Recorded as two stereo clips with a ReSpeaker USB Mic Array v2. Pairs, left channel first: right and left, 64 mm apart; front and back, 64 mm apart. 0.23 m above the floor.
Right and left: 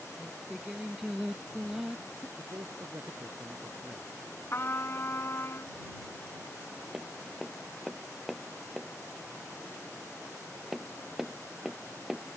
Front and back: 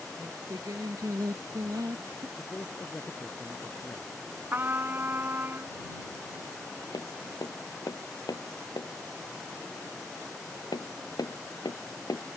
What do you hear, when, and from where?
0.2 s singing: 170° left
2.4 s a man speaking: 55° left
4.5 s a trumpet: 130° right
6.9 s tapping: 5° left